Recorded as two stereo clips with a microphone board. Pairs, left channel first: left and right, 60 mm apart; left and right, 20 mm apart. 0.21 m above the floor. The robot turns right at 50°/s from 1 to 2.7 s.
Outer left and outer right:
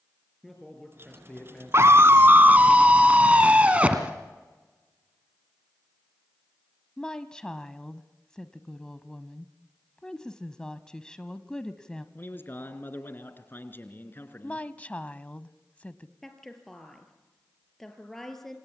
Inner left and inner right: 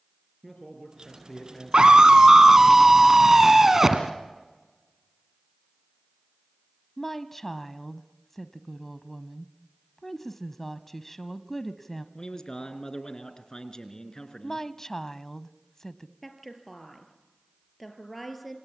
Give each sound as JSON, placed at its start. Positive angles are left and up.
{"t": 0.4, "sound": "a man speaking", "azimuth_deg": 5, "distance_m": 4.0}
{"t": 1.7, "sound": "a scream", "azimuth_deg": -75, "distance_m": 1.5}
{"t": 7.0, "sound": "a woman speaking", "side_deg": 15, "distance_m": 1.0}
{"t": 12.2, "sound": "a man speaking", "side_deg": 35, "distance_m": 3.0}
{"t": 14.4, "sound": "a woman speaking", "side_deg": 25, "distance_m": 1.0}
{"t": 16.2, "sound": "a woman speaking", "side_deg": 5, "distance_m": 4.5}